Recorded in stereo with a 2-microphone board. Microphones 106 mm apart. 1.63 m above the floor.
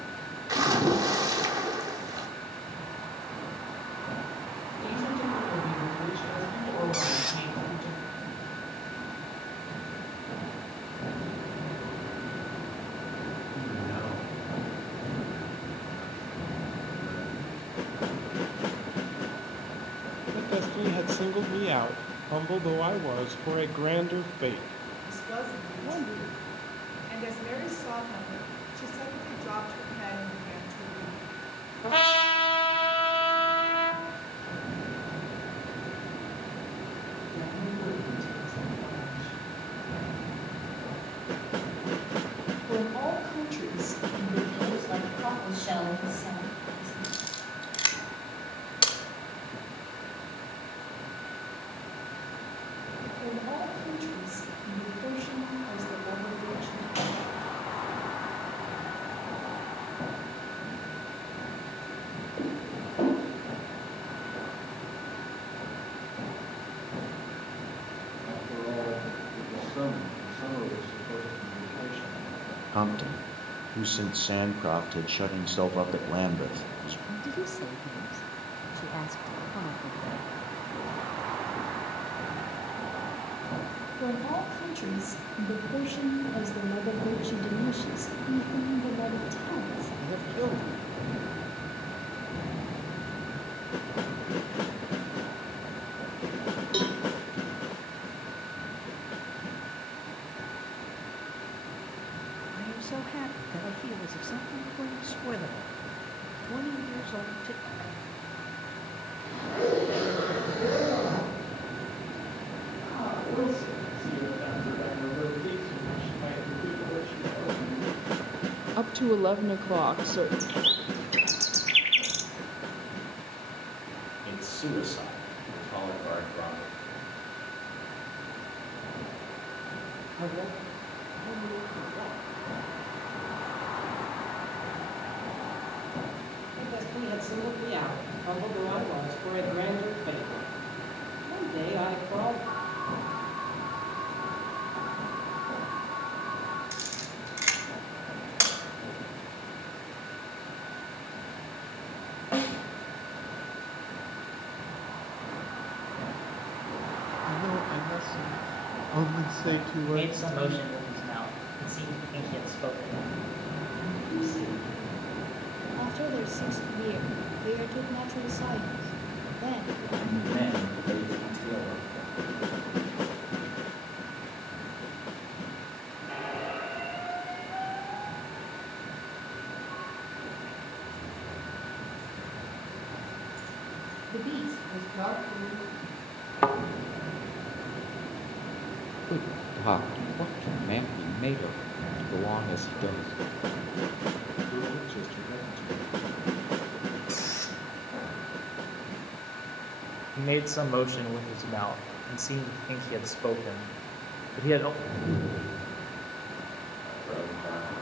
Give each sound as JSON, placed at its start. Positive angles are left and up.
{"t": 0.5, "sound": "a splash", "side_deg": -35, "distance_m": 1.5}
{"t": 4.8, "sound": "a woman speaking", "side_deg": 55, "distance_m": 8.5}
{"t": 6.9, "sound": "a squeak", "side_deg": -10, "distance_m": 1.5}
{"t": 13.5, "sound": "a man speaking", "side_deg": 15, "distance_m": 3.5}
{"t": 20.3, "sound": "a man speaking", "side_deg": -80, "distance_m": 0.6}
{"t": 25.1, "sound": "a woman speaking", "side_deg": 5, "distance_m": 3.0}
{"t": 31.8, "sound": "a trumpet", "side_deg": 60, "distance_m": 1.3}
{"t": 37.3, "sound": "a woman speaking", "side_deg": 35, "distance_m": 5.5}
{"t": 42.7, "sound": "a woman speaking", "side_deg": 0, "distance_m": 3.0}
{"t": 44.5, "sound": "a woman speaking", "side_deg": -10, "distance_m": 4.5}
{"t": 47.0, "sound": "a camera shutter", "side_deg": 50, "distance_m": 1.2}
{"t": 53.2, "sound": "a woman speaking", "side_deg": -80, "distance_m": 3.5}
{"t": 57.0, "sound": "a gunshot", "side_deg": 80, "distance_m": 1.9}
{"t": 62.4, "sound": "dishes clattering", "side_deg": 70, "distance_m": 5.5}
{"t": 68.2, "sound": "a man speaking", "side_deg": -5, "distance_m": 3.0}
{"t": 72.7, "sound": "a man speaking", "side_deg": -55, "distance_m": 0.8}
{"t": 77.1, "sound": "a woman speaking", "side_deg": 35, "distance_m": 0.7}
{"t": 84.0, "sound": "a woman speaking", "side_deg": 70, "distance_m": 1.9}
{"t": 90.0, "sound": "a man speaking", "side_deg": -65, "distance_m": 0.7}
{"t": 96.7, "sound": "a cowbell", "side_deg": -45, "distance_m": 1.4}
{"t": 102.5, "sound": "a man speaking", "side_deg": 10, "distance_m": 0.8}
{"t": 107.7, "sound": "a zipper", "side_deg": 15, "distance_m": 4.5}
{"t": 112.8, "sound": "a man speaking", "side_deg": 60, "distance_m": 4.5}
{"t": 118.8, "sound": "a woman speaking", "side_deg": -55, "distance_m": 0.5}
{"t": 120.4, "sound": "a bird", "side_deg": -80, "distance_m": 1.0}
{"t": 124.2, "sound": "a man speaking", "side_deg": 65, "distance_m": 3.0}
{"t": 130.2, "sound": "a man speaking", "side_deg": -50, "distance_m": 1.4}
{"t": 136.6, "sound": "a man speaking", "side_deg": -75, "distance_m": 3.5}
{"t": 142.5, "sound": "an alarm", "side_deg": 60, "distance_m": 8.0}
{"t": 146.7, "sound": "a camera shutter", "side_deg": -25, "distance_m": 2.0}
{"t": 152.3, "sound": "a snare drum", "side_deg": 20, "distance_m": 1.0}
{"t": 157.3, "sound": "a man speaking", "side_deg": -45, "distance_m": 0.9}
{"t": 159.8, "sound": "a man speaking", "side_deg": -15, "distance_m": 1.8}
{"t": 163.8, "sound": "a woman speaking", "side_deg": 70, "distance_m": 3.5}
{"t": 165.8, "sound": "a woman speaking", "side_deg": -85, "distance_m": 1.0}
{"t": 170.0, "sound": "a man speaking", "side_deg": 20, "distance_m": 3.5}
{"t": 176.1, "sound": "a squeak", "side_deg": 5, "distance_m": 2.0}
{"t": 180.7, "sound": "keys jangling", "side_deg": 55, "distance_m": 4.0}
{"t": 184.1, "sound": "a woman speaking", "side_deg": -55, "distance_m": 2.0}
{"t": 186.4, "sound": "a thud", "side_deg": 15, "distance_m": 1.1}
{"t": 189.1, "sound": "a man speaking", "side_deg": 75, "distance_m": 0.9}
{"t": 194.5, "sound": "a man speaking", "side_deg": 60, "distance_m": 1.5}
{"t": 197.1, "sound": "a squeak", "side_deg": 25, "distance_m": 1.3}
{"t": 200.2, "sound": "a man speaking", "side_deg": 25, "distance_m": 1.0}
{"t": 204.8, "sound": "a whoosh", "side_deg": 70, "distance_m": 3.0}
{"t": 206.8, "sound": "a man speaking", "side_deg": 10, "distance_m": 4.0}